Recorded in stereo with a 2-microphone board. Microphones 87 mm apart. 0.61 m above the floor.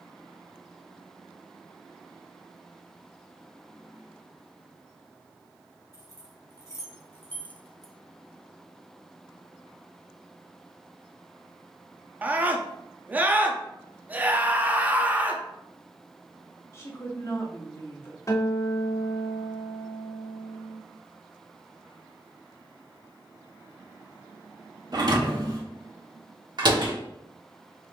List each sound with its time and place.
5.9 s keys jangling: 40° left (ahead or behind), 1.5 m; by 7.9 s centre (ahead or behind), 0.6 m
12.2 s a scream: 20° right (ahead or behind), 0.5 m
16.7 s a woman speaking: 30° left (ahead or behind), 1.0 m
18.3 s a guitar: 35° left (ahead or behind), 0.7 m
24.9 s a thud: 55° right (ahead or behind), 1.4 m
26.6 s a door slam: 55° right (ahead or behind), 1.1 m